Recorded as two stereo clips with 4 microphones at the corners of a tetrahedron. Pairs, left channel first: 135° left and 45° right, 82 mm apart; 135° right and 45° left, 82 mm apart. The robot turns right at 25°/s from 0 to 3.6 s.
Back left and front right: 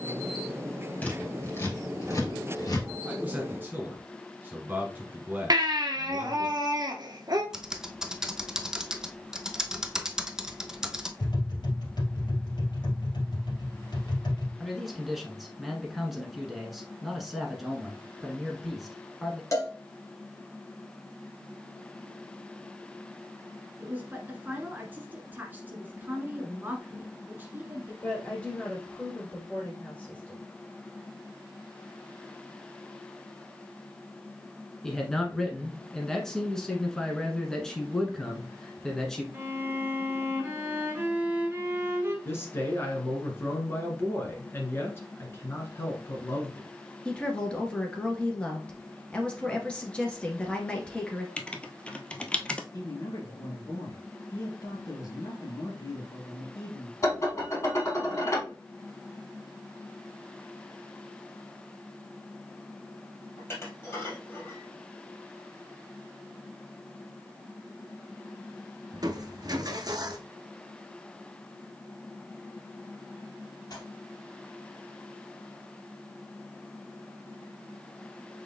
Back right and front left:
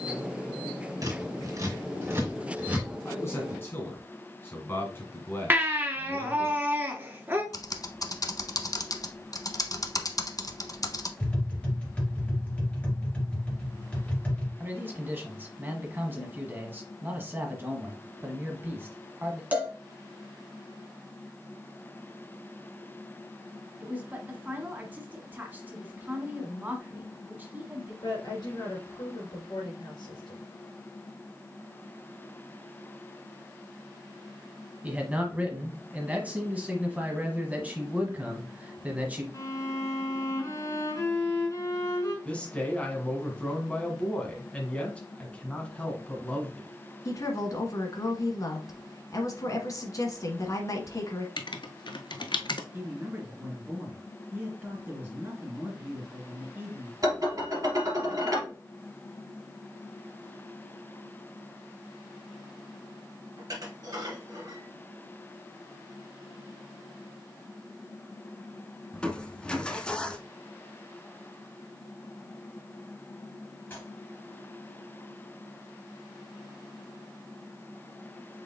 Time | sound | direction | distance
1.0 | scissors | 70° left | 3 m
3.0 | a man speaking | 110° right | 2 m
5.5 | a baby crying | 15° right | 0.8 m
7.5 | typing on a keyboard | 125° right | 0.6 m
11.2 | tapping | 150° left | 2.5 m
14.6 | a man speaking | 40° left | 1.2 m
19.5 | a cowbell | 105° left | 1.6 m
23.8 | a woman speaking | straight ahead | 1.3 m
28.0 | a woman speaking | 155° right | 2 m
34.8 | a man speaking | 65° left | 1.1 m
39.3 | a violin | 105° right | 1.2 m
42.2 | a man speaking | 160° left | 1.6 m
47.0 | a woman speaking | 150° right | 1.5 m
51.4 | writing | 150° right | 0.6 m
52.7 | a man speaking | 105° left | 2.5 m
57.0 | dishes clattering | 85° left | 2.5 m
63.4 | dishes clattering | 80° left | 2.5 m
68.9 | crushing | 60° right | 0.7 m
73.7 | a pop | 165° left | 3 m